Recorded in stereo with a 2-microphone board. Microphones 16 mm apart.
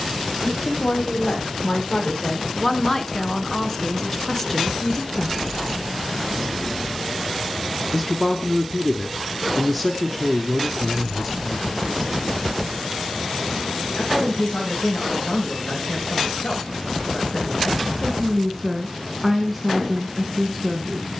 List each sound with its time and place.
0.4 s a woman speaking: 60° left (ahead or behind), 8 m; by 2.4 s 55° left (ahead or behind), 8.5 m
2.6 s a woman speaking: 20° left (ahead or behind), 1.5 m
7.9 s a man speaking: 5° left (ahead or behind), 1.3 m
13.9 s a man speaking: 75° left (ahead or behind), 9 m
18.0 s a woman speaking: 5° right (ahead or behind), 2.0 m